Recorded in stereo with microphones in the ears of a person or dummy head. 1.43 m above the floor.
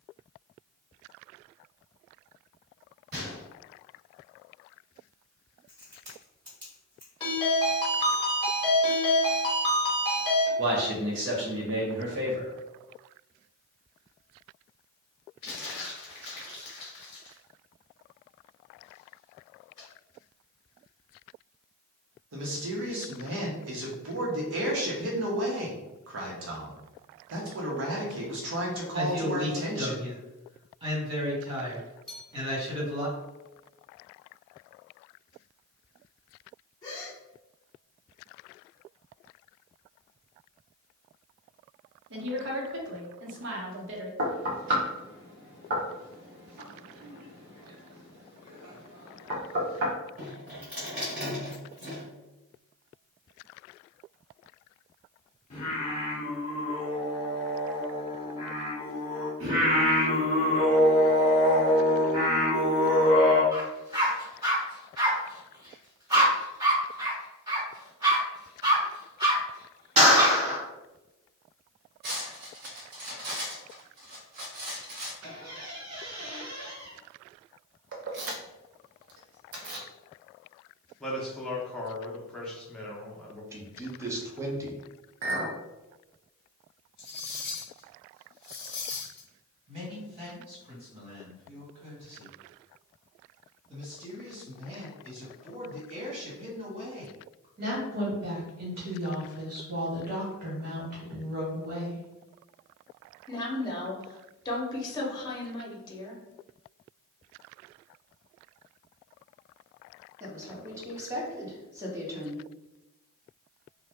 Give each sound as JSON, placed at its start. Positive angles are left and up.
{"t": 3.1, "sound": "a gunshot", "side_deg": -45, "distance_m": 1.6}
{"t": 5.7, "sound": "a crack", "side_deg": -30, "distance_m": 1.6}
{"t": 7.2, "sound": "a ringtone", "side_deg": 25, "distance_m": 1.4}
{"t": 10.6, "sound": "a man speaking", "side_deg": -70, "distance_m": 1.1}
{"t": 15.4, "sound": "crumpling", "side_deg": 20, "distance_m": 0.8}
{"t": 22.3, "sound": "a man speaking", "side_deg": -75, "distance_m": 0.9}
{"t": 28.9, "sound": "a man speaking", "side_deg": -35, "distance_m": 1.7}
{"t": 32.1, "sound": "a bell", "side_deg": 0, "distance_m": 1.0}
{"t": 36.8, "sound": "a gasp", "side_deg": 15, "distance_m": 0.6}
{"t": 42.1, "sound": "a woman speaking", "side_deg": -65, "distance_m": 0.9}
{"t": 44.2, "sound": "knocking", "side_deg": -60, "distance_m": 1.0}
{"t": 50.2, "sound": "dripping", "side_deg": -40, "distance_m": 1.6}
{"t": 55.5, "sound": "singing", "side_deg": 35, "distance_m": 0.9}
{"t": 59.4, "sound": "singing", "side_deg": -40, "distance_m": 1.2}
{"t": 63.5, "sound": "a dog barking", "side_deg": -25, "distance_m": 1.7}
{"t": 70.0, "sound": "a clap", "side_deg": -40, "distance_m": 1.7}
{"t": 72.0, "sound": "cutlery clinking", "side_deg": -55, "distance_m": 0.8}
{"t": 75.2, "sound": "a squeak", "side_deg": -60, "distance_m": 1.2}
{"t": 77.9, "sound": "keys jangling", "side_deg": -55, "distance_m": 0.5}
{"t": 81.0, "sound": "a man speaking", "side_deg": 0, "distance_m": 0.7}
{"t": 83.5, "sound": "a man speaking", "side_deg": -15, "distance_m": 0.7}
{"t": 85.2, "sound": "a clink", "side_deg": -50, "distance_m": 0.8}
{"t": 87.0, "sound": "cutlery clinking", "side_deg": 20, "distance_m": 0.5}
{"t": 89.7, "sound": "a man speaking", "side_deg": -35, "distance_m": 1.7}
{"t": 93.7, "sound": "a man speaking", "side_deg": -40, "distance_m": 1.7}
{"t": 97.6, "sound": "a woman speaking", "side_deg": -55, "distance_m": 1.3}
{"t": 103.3, "sound": "a woman speaking", "side_deg": 25, "distance_m": 1.0}
{"t": 110.2, "sound": "a woman speaking", "side_deg": -20, "distance_m": 1.1}